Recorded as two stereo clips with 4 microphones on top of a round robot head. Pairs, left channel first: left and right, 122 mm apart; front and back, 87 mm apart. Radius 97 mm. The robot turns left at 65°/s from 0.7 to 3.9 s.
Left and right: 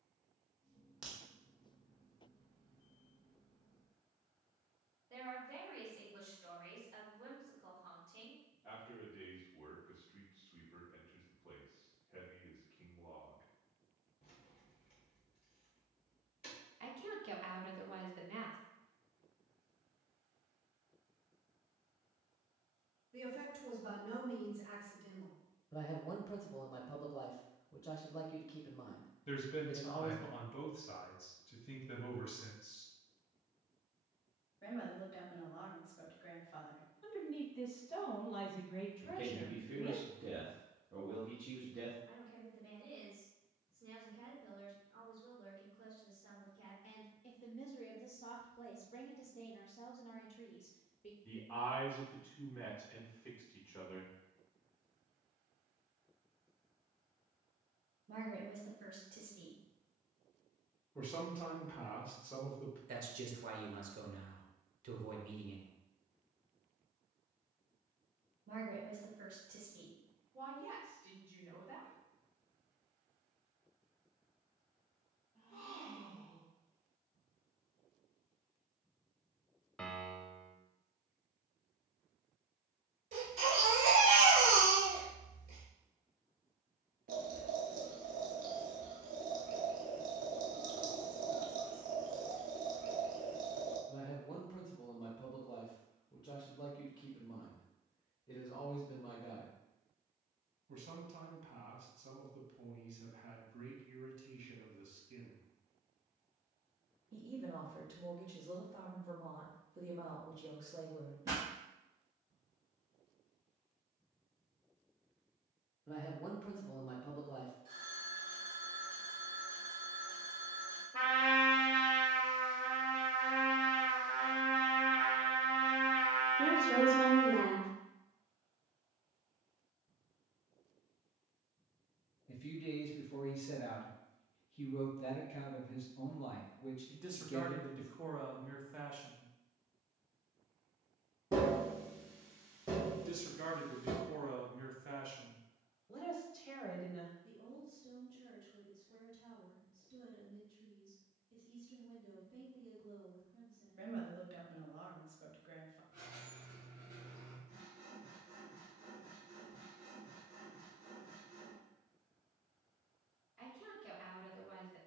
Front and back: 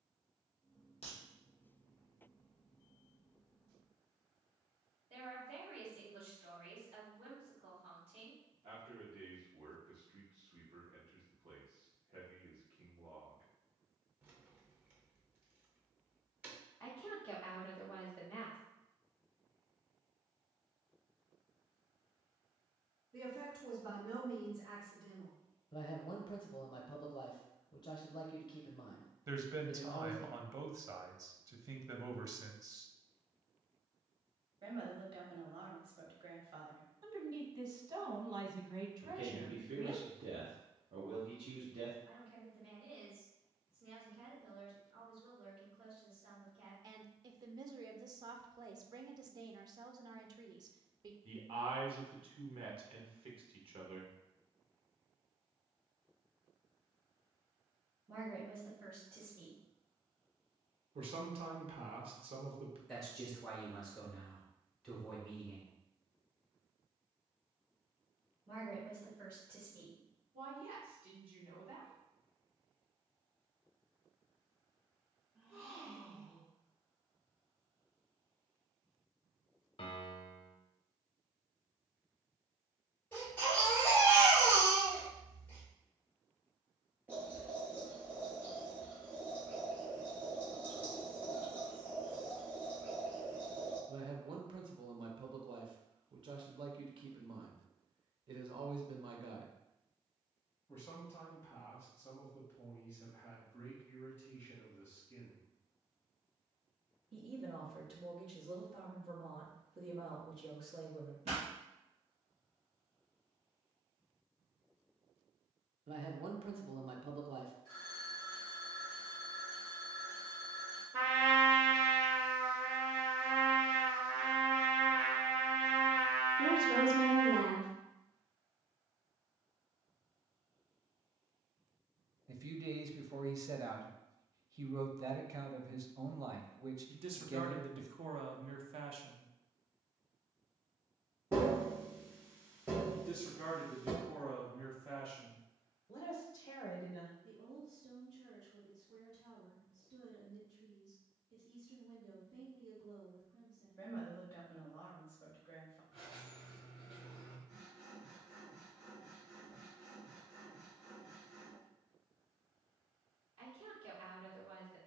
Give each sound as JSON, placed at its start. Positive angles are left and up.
{"t": 1.0, "sound": "a crack", "azimuth_deg": -5, "distance_m": 1.0}
{"t": 5.1, "sound": "a woman speaking", "azimuth_deg": -160, "distance_m": 1.7}
{"t": 8.6, "sound": "a man speaking", "azimuth_deg": -175, "distance_m": 1.0}
{"t": 14.2, "sound": "keys jangling", "azimuth_deg": 125, "distance_m": 0.6}
{"t": 16.8, "sound": "a woman speaking", "azimuth_deg": -75, "distance_m": 0.6}
{"t": 23.1, "sound": "a woman speaking", "azimuth_deg": -130, "distance_m": 1.3}
{"t": 25.7, "sound": "a man speaking", "azimuth_deg": 30, "distance_m": 0.7}
{"t": 29.3, "sound": "a man speaking", "azimuth_deg": 130, "distance_m": 0.8}
{"t": 34.6, "sound": "a woman speaking", "azimuth_deg": 155, "distance_m": 1.3}
{"t": 37.0, "sound": "a woman speaking", "azimuth_deg": 145, "distance_m": 1.1}
{"t": 39.0, "sound": "a man speaking", "azimuth_deg": -165, "distance_m": 0.8}
{"t": 42.0, "sound": "a woman speaking", "azimuth_deg": -145, "distance_m": 1.9}
{"t": 46.8, "sound": "a woman speaking", "azimuth_deg": 140, "distance_m": 0.5}
{"t": 51.2, "sound": "a man speaking", "azimuth_deg": 165, "distance_m": 1.0}
{"t": 58.1, "sound": "a woman speaking", "azimuth_deg": -105, "distance_m": 1.3}
{"t": 61.0, "sound": "a man speaking", "azimuth_deg": 170, "distance_m": 1.0}
{"t": 62.9, "sound": "a man speaking", "azimuth_deg": -90, "distance_m": 1.0}
{"t": 68.5, "sound": "a woman speaking", "azimuth_deg": -105, "distance_m": 1.9}
{"t": 70.3, "sound": "a woman speaking", "azimuth_deg": -165, "distance_m": 1.6}
{"t": 75.3, "sound": "a gasp", "azimuth_deg": 130, "distance_m": 0.8}
{"t": 79.8, "sound": "a piano", "azimuth_deg": 10, "distance_m": 0.6}
{"t": 83.1, "sound": "a baby crying", "azimuth_deg": -80, "distance_m": 1.8}
{"t": 87.1, "sound": "boiling", "azimuth_deg": -105, "distance_m": 0.7}
{"t": 93.9, "sound": "a man speaking", "azimuth_deg": 155, "distance_m": 0.8}
{"t": 100.7, "sound": "a man speaking", "azimuth_deg": -75, "distance_m": 1.1}
{"t": 107.1, "sound": "a woman speaking", "azimuth_deg": -135, "distance_m": 1.0}
{"t": 111.2, "sound": "a pop", "azimuth_deg": -160, "distance_m": 1.2}
{"t": 115.9, "sound": "a man speaking", "azimuth_deg": 170, "distance_m": 0.8}
{"t": 117.7, "sound": "a phone ringing", "azimuth_deg": -85, "distance_m": 0.9}
{"t": 120.9, "sound": "a trumpet", "azimuth_deg": 145, "distance_m": 1.0}
{"t": 126.4, "sound": "a woman speaking", "azimuth_deg": 175, "distance_m": 0.7}
{"t": 132.3, "sound": "a man speaking", "azimuth_deg": 130, "distance_m": 0.7}
{"t": 136.9, "sound": "a man speaking", "azimuth_deg": -175, "distance_m": 0.6}
{"t": 141.3, "sound": "tapping", "azimuth_deg": -125, "distance_m": 0.7}
{"t": 142.9, "sound": "a man speaking", "azimuth_deg": -105, "distance_m": 0.9}
{"t": 145.9, "sound": "a woman speaking", "azimuth_deg": 15, "distance_m": 0.7}
{"t": 147.2, "sound": "a woman speaking", "azimuth_deg": -125, "distance_m": 1.8}
{"t": 153.8, "sound": "a woman speaking", "azimuth_deg": -75, "distance_m": 1.0}
{"t": 155.9, "sound": "a squeak", "azimuth_deg": -125, "distance_m": 1.3}
{"t": 157.5, "sound": "sawing", "azimuth_deg": -125, "distance_m": 1.5}
{"t": 163.4, "sound": "a woman speaking", "azimuth_deg": 180, "distance_m": 1.3}